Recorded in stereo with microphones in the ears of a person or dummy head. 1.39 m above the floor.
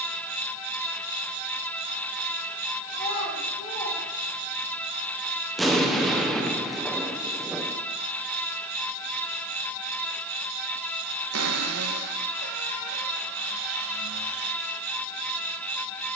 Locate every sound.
2.9 s a child speaking: 45° left (ahead or behind), 5 m; by 4.8 s 35° left (ahead or behind), 5 m
5.6 s an explosion: centre (ahead or behind), 0.9 m
11.3 s a cupboard door: 75° right (ahead or behind), 1.6 m